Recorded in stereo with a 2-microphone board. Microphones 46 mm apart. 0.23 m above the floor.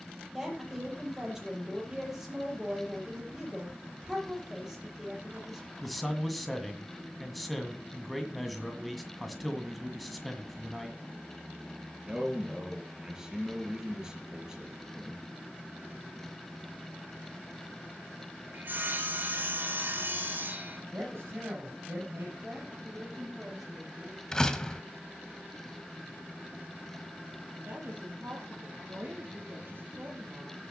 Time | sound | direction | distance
0.3 | a woman speaking | 15° right (ahead or behind) | 6.5 m
5.8 | a man speaking | centre (ahead or behind) | 2.0 m
12.1 | a man speaking | 15° right (ahead or behind) | 3.5 m
18.5 | sawing | 45° right (ahead or behind) | 2.5 m
20.9 | a man speaking | 60° right (ahead or behind) | 8 m
22.4 | a woman speaking | 25° right (ahead or behind) | 10 m
24.3 | a door slam | 15° left (ahead or behind) | 1.0 m
27.6 | a woman speaking | 55° right (ahead or behind) | 4.5 m